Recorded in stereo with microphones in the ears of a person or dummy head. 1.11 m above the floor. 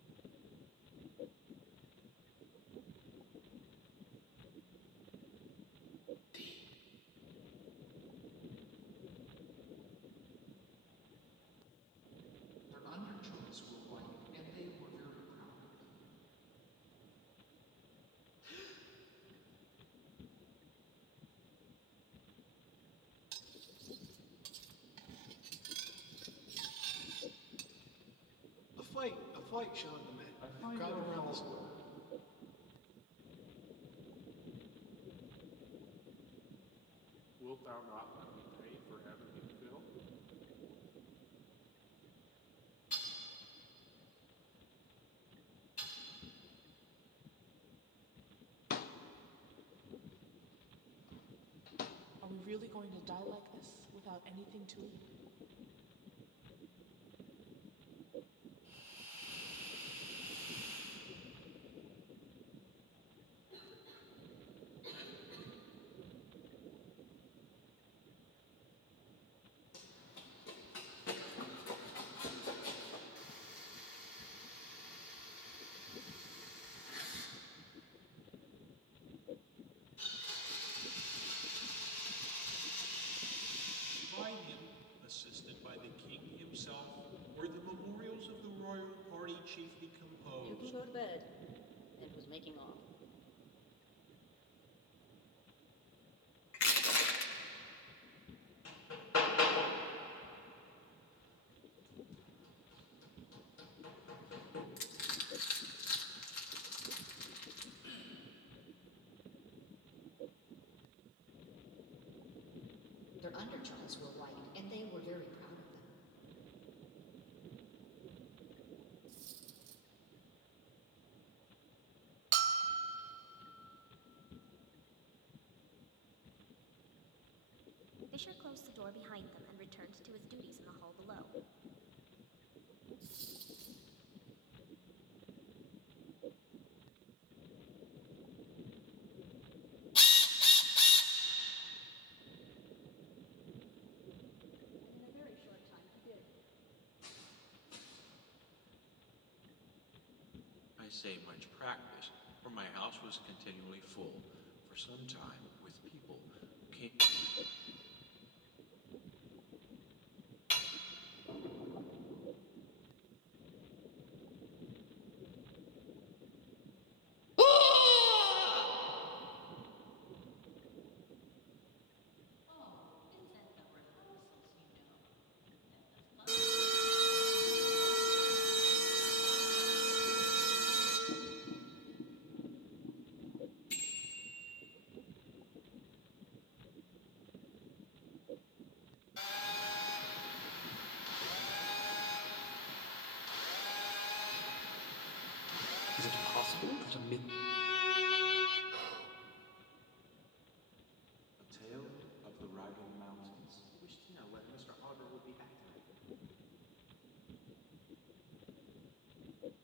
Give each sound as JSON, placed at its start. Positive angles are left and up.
{"t": 6.3, "sound": "whispering", "side_deg": 75, "distance_m": 1.5}
{"t": 12.7, "sound": "a woman speaking", "side_deg": 60, "distance_m": 7.0}
{"t": 18.4, "sound": "a gasp", "side_deg": 85, "distance_m": 4.0}
{"t": 23.3, "sound": "cutlery clinking", "side_deg": -80, "distance_m": 1.2}
{"t": 28.8, "sound": "a man speaking", "side_deg": 55, "distance_m": 1.3}
{"t": 30.4, "sound": "a man speaking", "side_deg": 45, "distance_m": 2.5}
{"t": 37.4, "sound": "a man speaking", "side_deg": 15, "distance_m": 0.9}
{"t": 42.9, "sound": "hammering", "side_deg": 50, "distance_m": 4.5}
{"t": 48.7, "sound": "a thud", "side_deg": 45, "distance_m": 0.6}
{"t": 52.2, "sound": "a woman speaking", "side_deg": -35, "distance_m": 0.6}
{"t": 58.6, "sound": "a hiss", "side_deg": 40, "distance_m": 5.5}
{"t": 63.5, "sound": "a cough", "side_deg": 40, "distance_m": 4.0}
{"t": 69.7, "sound": "running footsteps", "side_deg": 70, "distance_m": 3.0}
{"t": 73.2, "sound": "a buzzer", "side_deg": 60, "distance_m": 3.0}
{"t": 80.0, "sound": "a blender", "side_deg": 75, "distance_m": 6.5}
{"t": 84.1, "sound": "a man speaking", "side_deg": -70, "distance_m": 1.5}
{"t": 90.4, "sound": "a woman speaking", "side_deg": 30, "distance_m": 0.9}
{"t": 96.5, "sound": "crushing", "side_deg": 70, "distance_m": 1.0}
{"t": 98.7, "sound": "hammering", "side_deg": 90, "distance_m": 1.3}
{"t": 104.8, "sound": "crushing", "side_deg": 55, "distance_m": 1.6}
{"t": 107.8, "sound": "throat clearing", "side_deg": 85, "distance_m": 6.5}
{"t": 113.2, "sound": "a woman speaking", "side_deg": 70, "distance_m": 4.5}
{"t": 119.1, "sound": "a dropped coin", "side_deg": -65, "distance_m": 1.2}
{"t": 122.3, "sound": "a bell", "side_deg": -55, "distance_m": 1.1}
{"t": 128.1, "sound": "a woman speaking", "side_deg": -75, "distance_m": 0.7}
{"t": 133.0, "sound": "a dropped coin", "side_deg": 10, "distance_m": 4.5}
{"t": 139.9, "sound": "a drill", "side_deg": 30, "distance_m": 1.6}
{"t": 144.8, "sound": "a woman speaking", "side_deg": 60, "distance_m": 0.9}
{"t": 147.0, "sound": "footsteps", "side_deg": 65, "distance_m": 4.5}
{"t": 150.8, "sound": "a man speaking", "side_deg": 75, "distance_m": 1.1}
{"t": 157.0, "sound": "hammering", "side_deg": 45, "distance_m": 0.9}
{"t": 161.3, "sound": "a splash", "side_deg": 30, "distance_m": 1.0}
{"t": 167.4, "sound": "a scream", "side_deg": 70, "distance_m": 0.6}
{"t": 172.5, "sound": "a woman speaking", "side_deg": 60, "distance_m": 6.0}
{"t": 176.3, "sound": "an alarm", "side_deg": 60, "distance_m": 2.5}
{"t": 181.1, "sound": "tapping", "side_deg": 60, "distance_m": 1.0}
{"t": 183.7, "sound": "a bicycle bell", "side_deg": 75, "distance_m": 6.0}
{"t": 189.2, "sound": "a phone buzzing", "side_deg": 75, "distance_m": 5.0}
{"t": 196.0, "sound": "a man speaking", "side_deg": 45, "distance_m": 0.8}
{"t": 197.3, "sound": "a violin", "side_deg": 30, "distance_m": 1.4}
{"t": 198.7, "sound": "whispering", "side_deg": -60, "distance_m": 0.8}
{"t": 201.4, "sound": "a man speaking", "side_deg": 10, "distance_m": 2.0}
{"t": 203.7, "sound": "a man speaking", "side_deg": 80, "distance_m": 1.5}